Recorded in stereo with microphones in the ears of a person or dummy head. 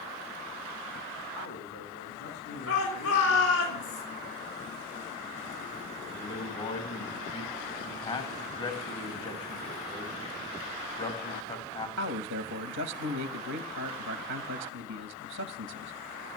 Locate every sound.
1.4 s a man speaking: 50° left (ahead or behind), 8.5 m
2.7 s a shout: 85° left, 5.5 m
6.1 s a man speaking: 20° left (ahead or behind), 8 m
12.0 s a man speaking: 65° right (ahead or behind), 2 m